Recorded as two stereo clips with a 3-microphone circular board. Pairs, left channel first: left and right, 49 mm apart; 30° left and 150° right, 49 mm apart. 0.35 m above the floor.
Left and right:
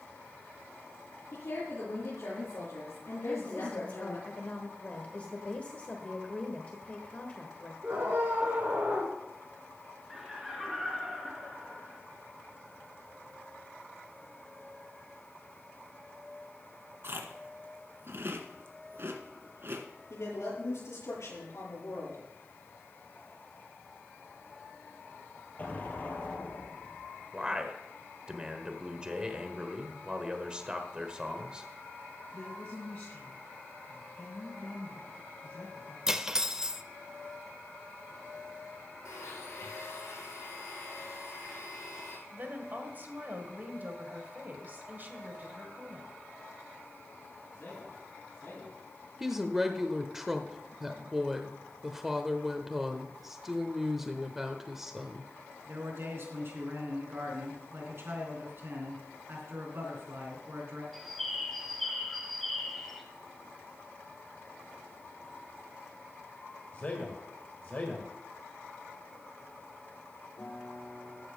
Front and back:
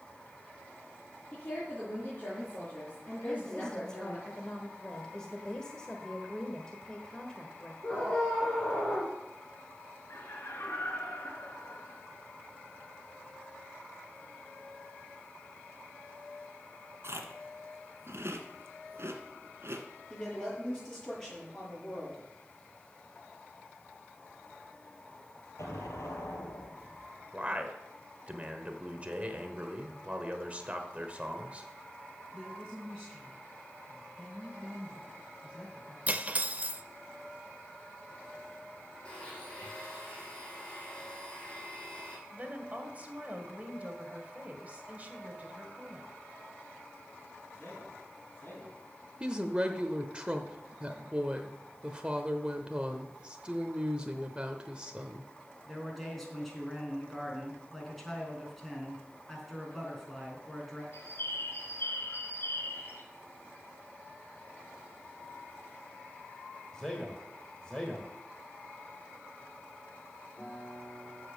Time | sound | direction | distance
1.3 | a woman speaking | 80° left | 5.5 m
3.2 | a woman speaking | 90° left | 1.3 m
7.8 | a scream | 35° right | 4 m
10.1 | laughter | 10° right | 2.5 m
17.0 | chewing | 120° right | 1.4 m
20.1 | a woman speaking | 105° left | 7 m
25.6 | an explosion | 40° left | 2 m
27.3 | a man speaking | 135° right | 1.3 m
32.3 | a woman speaking | 115° left | 3 m
36.1 | cutlery clinking | 155° right | 0.6 m
39.0 | a blender | 100° left | 4.5 m
42.3 | a woman speaking | 105° right | 1.9 m
47.5 | a man speaking | 60° left | 3.5 m
49.2 | a woman speaking | 165° right | 0.9 m
55.7 | a man speaking | 55° right | 4 m
60.9 | a bird | 5° left | 1.7 m
66.7 | a man speaking | 95° left | 1.7 m
70.4 | a guitar | 85° left | 6.5 m